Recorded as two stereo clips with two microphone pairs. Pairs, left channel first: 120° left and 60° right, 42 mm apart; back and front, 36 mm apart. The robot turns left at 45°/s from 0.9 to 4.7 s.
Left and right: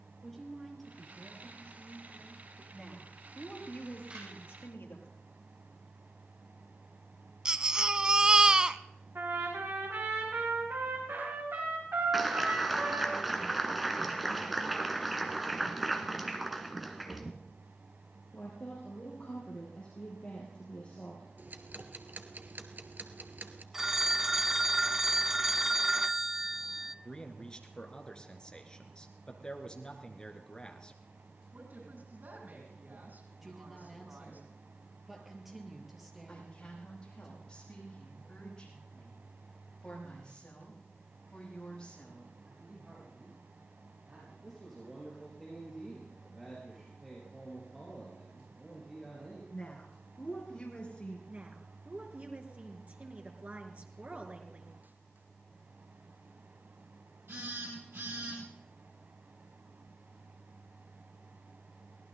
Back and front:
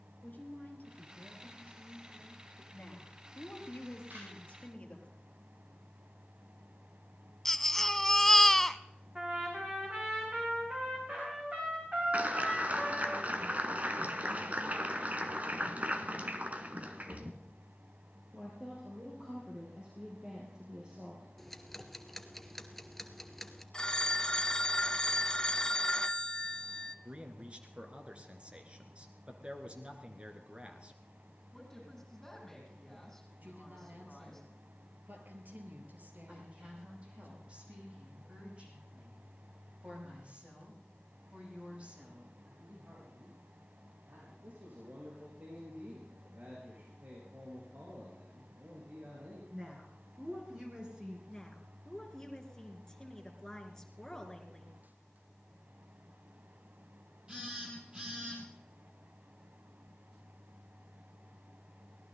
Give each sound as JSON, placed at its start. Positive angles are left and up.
{"t": 0.2, "sound": "a woman speaking", "azimuth_deg": -155, "distance_m": 4.0}
{"t": 2.7, "sound": "a woman speaking", "azimuth_deg": -145, "distance_m": 3.5}
{"t": 4.1, "sound": "laughter", "azimuth_deg": 5, "distance_m": 8.5}
{"t": 7.5, "sound": "a baby crying", "azimuth_deg": -115, "distance_m": 0.5}
{"t": 9.2, "sound": "a trumpet", "azimuth_deg": -55, "distance_m": 7.5}
{"t": 12.1, "sound": "a clap", "azimuth_deg": 25, "distance_m": 1.6}
{"t": 18.3, "sound": "a woman speaking", "azimuth_deg": 60, "distance_m": 4.5}
{"t": 21.4, "sound": "ticking", "azimuth_deg": -100, "distance_m": 1.1}
{"t": 23.7, "sound": "a phone ringing", "azimuth_deg": -130, "distance_m": 0.7}
{"t": 27.1, "sound": "a man speaking", "azimuth_deg": 50, "distance_m": 2.5}
{"t": 31.5, "sound": "a woman speaking", "azimuth_deg": -100, "distance_m": 6.5}
{"t": 33.4, "sound": "a woman speaking", "azimuth_deg": 25, "distance_m": 4.5}
{"t": 36.3, "sound": "a woman speaking", "azimuth_deg": 55, "distance_m": 8.0}
{"t": 42.5, "sound": "a man speaking", "azimuth_deg": -10, "distance_m": 8.0}
{"t": 44.4, "sound": "a man speaking", "azimuth_deg": 30, "distance_m": 4.5}
{"t": 49.5, "sound": "a woman speaking", "azimuth_deg": 60, "distance_m": 3.0}
{"t": 51.3, "sound": "a woman speaking", "azimuth_deg": -105, "distance_m": 2.5}
{"t": 57.3, "sound": "a phone buzzing", "azimuth_deg": -70, "distance_m": 6.0}